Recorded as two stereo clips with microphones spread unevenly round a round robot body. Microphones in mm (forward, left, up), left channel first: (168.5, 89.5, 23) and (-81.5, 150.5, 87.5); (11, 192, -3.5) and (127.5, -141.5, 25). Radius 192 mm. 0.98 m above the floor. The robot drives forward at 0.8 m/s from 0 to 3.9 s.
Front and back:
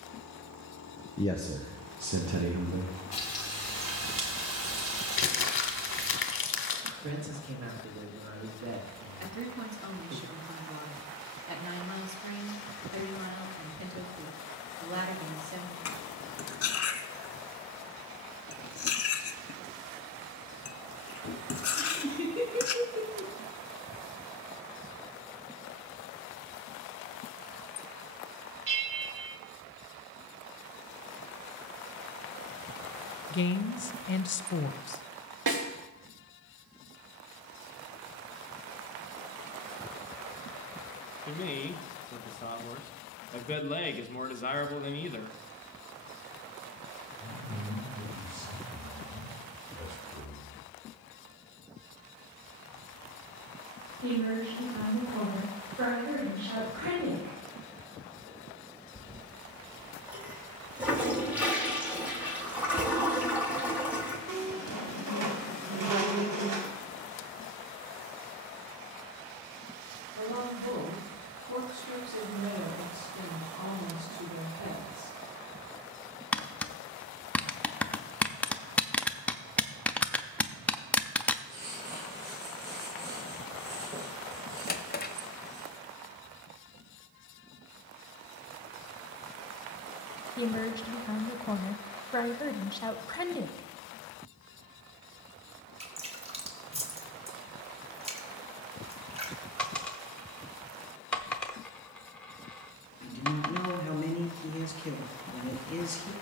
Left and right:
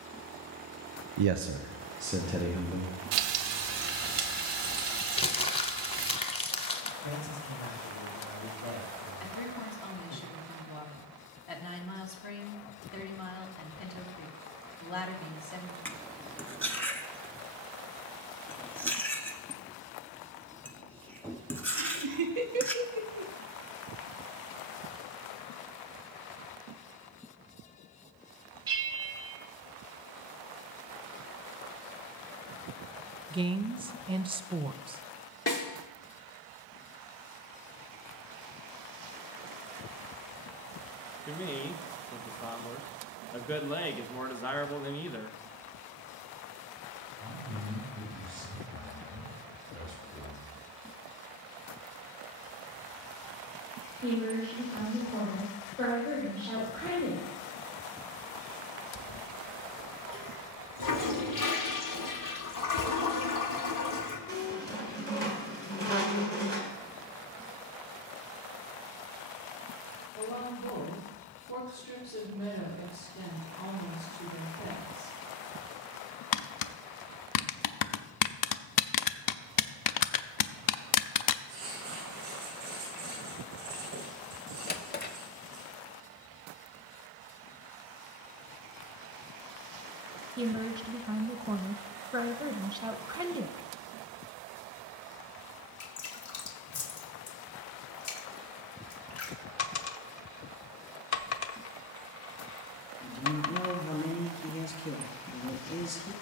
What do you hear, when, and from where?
1.2 s a man speaking: 65° right, 0.5 m; by 2.9 s 165° right, 1.3 m
3.1 s frying: 85° right, 0.5 m; by 6.2 s 140° right, 0.8 m
5.2 s crumpling: 35° left, 1.1 m
7.0 s a man speaking: 145° left, 1.7 m
9.2 s a woman speaking: 150° left, 2 m
15.8 s cutlery clinking: 25° left, 0.9 m
21.7 s laughter: 115° right, 1.3 m
28.7 s a bell: 150° right, 0.9 m
33.3 s a woman speaking: 5° left, 0.6 m
35.5 s a snare drum: 160° left, 2.5 m
41.3 s a man speaking: 30° left, 1.1 m
47.2 s a man speaking: 150° right, 5.5 m
54.0 s a woman speaking: 150° right, 4 m
59.0 s a toilet flushing: 80° left, 1.9 m
64.3 s a squeak: 170° right, 1.5 m
70.2 s a woman speaking: 160° left, 3 m
76.3 s tapping: 80° left, 0.5 m
81.5 s writing: 130° right, 4 m
84.7 s a drawer: 45° left, 1.0 m
90.4 s a woman speaking: 5° left, 0.8 m
95.8 s dripping: 100° left, 1.6 m
99.6 s a dropped coin: 90° left, 0.6 m
103.0 s a man speaking: 50° left, 4.5 m